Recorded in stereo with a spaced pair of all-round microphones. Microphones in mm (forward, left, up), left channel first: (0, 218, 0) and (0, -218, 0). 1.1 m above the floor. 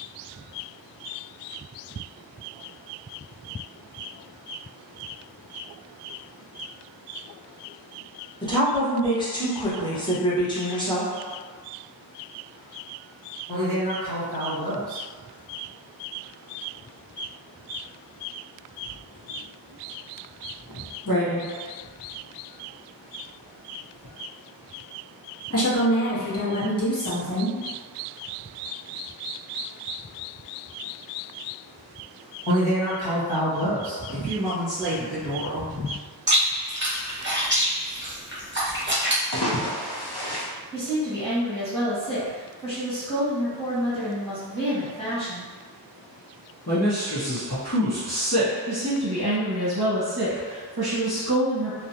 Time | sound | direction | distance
8.4 | a woman speaking | 10° left (ahead or behind) | 0.9 m
13.5 | a man speaking | 65° left (ahead or behind) | 1.4 m
18.9 | writing | 45° left (ahead or behind) | 0.8 m
25.5 | a woman speaking | 35° left (ahead or behind) | 1.0 m
32.5 | a man speaking | 60° left (ahead or behind) | 1.6 m
34.1 | a woman speaking | centre (ahead or behind) | 1.1 m
36.3 | chewing | 25° right (ahead or behind) | 0.7 m
39.3 | a splash | 60° left (ahead or behind) | 0.5 m
40.7 | a woman speaking | 15° left (ahead or behind) | 1.5 m
46.7 | a man speaking | 35° left (ahead or behind) | 0.6 m
48.7 | a woman speaking | 60° right (ahead or behind) | 1.1 m